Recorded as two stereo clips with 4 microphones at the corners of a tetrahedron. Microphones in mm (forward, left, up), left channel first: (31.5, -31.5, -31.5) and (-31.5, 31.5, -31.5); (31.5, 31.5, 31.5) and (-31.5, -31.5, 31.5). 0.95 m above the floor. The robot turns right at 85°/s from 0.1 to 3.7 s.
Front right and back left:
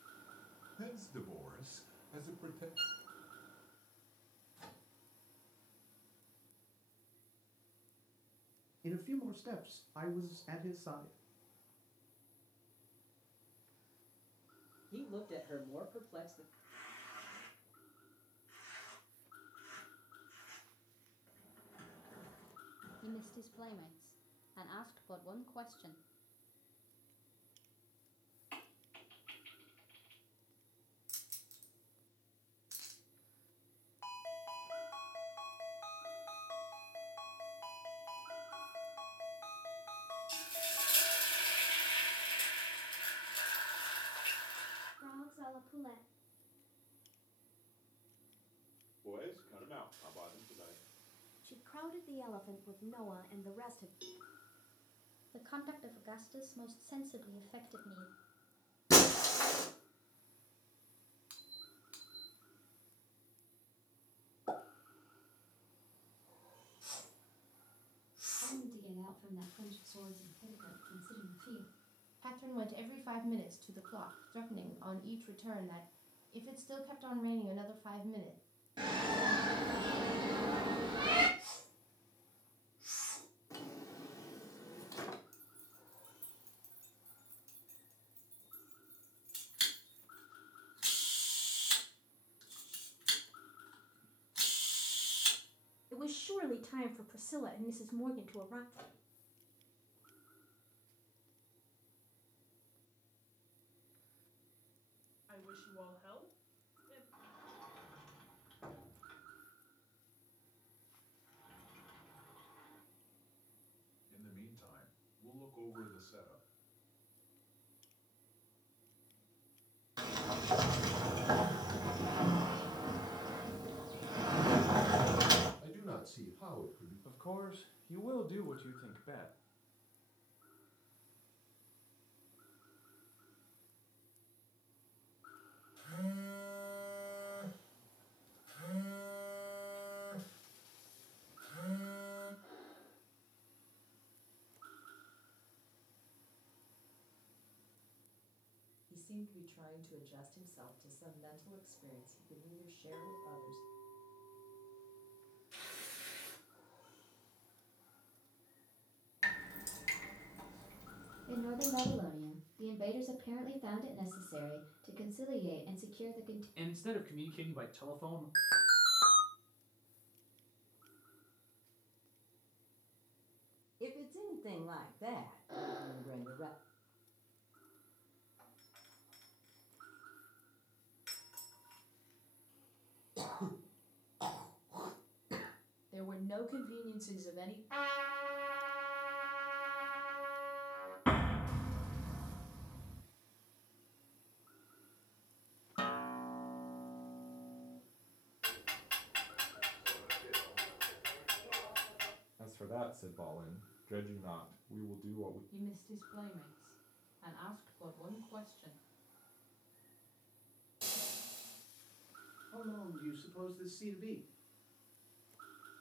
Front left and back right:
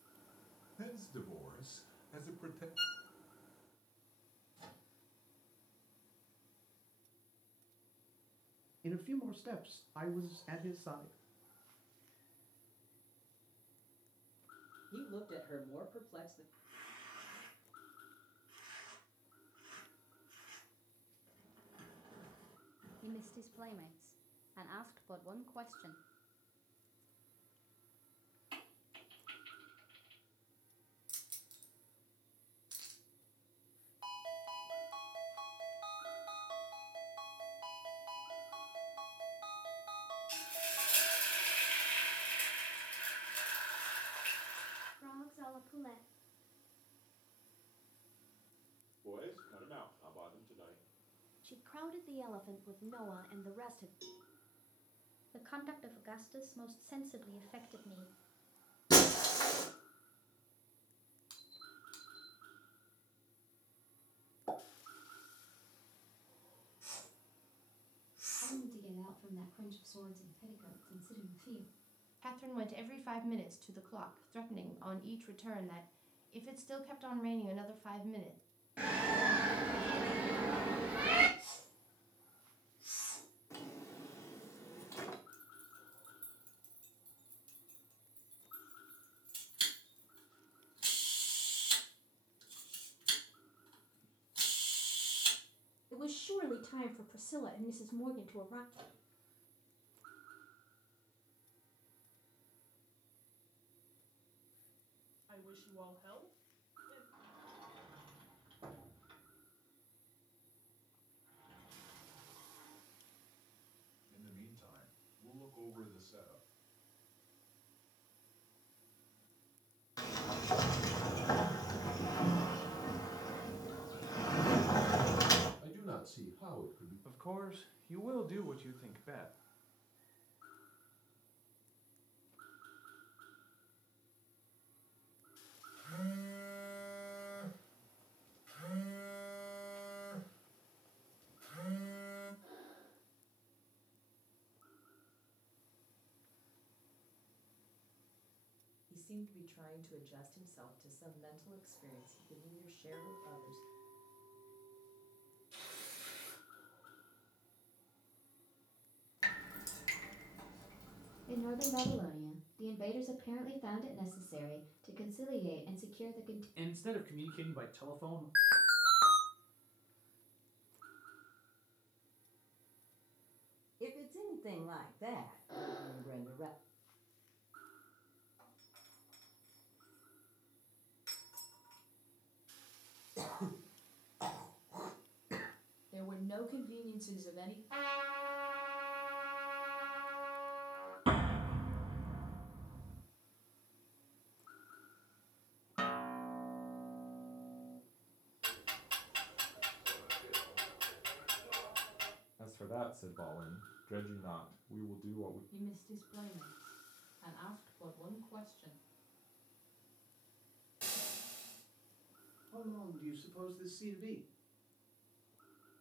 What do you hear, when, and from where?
0.8 s a man speaking: 10° right, 1.0 m; by 2.7 s 150° left, 1.0 m
2.8 s a violin: 130° left, 0.7 m; by 3.0 s 155° left, 0.7 m
4.6 s a microwave: 145° right, 2.5 m
8.8 s a man speaking: 160° left, 0.6 m
14.9 s a man speaking: 40° left, 1.3 m
16.5 s tearing paper: 110° right, 1.9 m
23.0 s a woman speaking: 75° right, 0.5 m
28.5 s a crack: 115° right, 2 m
31.1 s keys jangling: 170° right, 0.8 m
34.0 s a ringtone: 105° right, 0.5 m
40.3 s frying: 30° right, 1.4 m
45.0 s a woman speaking: 115° left, 1.4 m
49.0 s a man speaking: 125° right, 2 m
51.4 s a woman speaking: 75° right, 0.5 m
54.0 s a cowbell: 160° right, 0.6 m
55.3 s a woman speaking: 150° left, 0.7 m
58.9 s breaking glass: 10° left, 1.3 m
61.3 s a squeak: 65° left, 1.0 m
64.5 s a pop: 110° left, 2.0 m
66.8 s a whoosh: 15° right, 1.4 m
68.4 s a woman speaking: 105° left, 1.6 m
72.2 s a woman speaking: 145° left, 0.9 m
78.8 s a bird: 150° left, 1.2 m
81.4 s a whoosh: 30° left, 1.1 m
83.5 s a drawer: straight ahead, 0.7 m
85.3 s keys jangling: 165° right, 0.8 m
89.3 s a camera shutter: 140° right, 2.5 m
95.9 s a woman speaking: 40° left, 0.6 m
98.7 s a microwave: 110° right, 0.8 m
105.3 s a woman speaking: 135° right, 2.5 m
107.1 s a sliding door: 130° right, 2.0 m
114.1 s a man speaking: 85° right, 2 m
120.0 s a sliding door: 95° left, 0.6 m
125.6 s a man speaking: 135° right, 2.5 m
127.0 s a man speaking: 50° right, 0.8 m
135.8 s a phone buzzing: 30° right, 1.2 m
142.4 s breathing: 115° right, 2 m
148.9 s a woman speaking: 150° left, 1.2 m
152.9 s a clink: 100° right, 2.0 m
155.5 s tearing paper: 135° right, 2.5 m
159.2 s dripping: 5° left, 1.1 m
161.3 s a woman speaking: 105° left, 1.0 m
166.6 s a man speaking: 165° right, 0.7 m
168.3 s an alarm: 55° right, 0.9 m
173.8 s a woman speaking: straight behind, 0.7 m
175.5 s breathing: 90° left, 0.7 m
178.4 s a doorbell: 50° left, 1.5 m
183.2 s throat clearing: 165° left, 0.7 m
185.9 s a woman speaking: 5° left, 1.0 m
187.7 s a trumpet: 120° right, 1.8 m
191.1 s an explosion: 120° right, 0.7 m
195.8 s a guitar: 35° right, 0.8 m
198.4 s ticking: 120° right, 2 m
202.4 s a man speaking: 95° left, 0.5 m
205.5 s a woman speaking: 100° left, 1.6 m
210.8 s frying: 120° left, 2 m
212.5 s a man speaking: 125° right, 2 m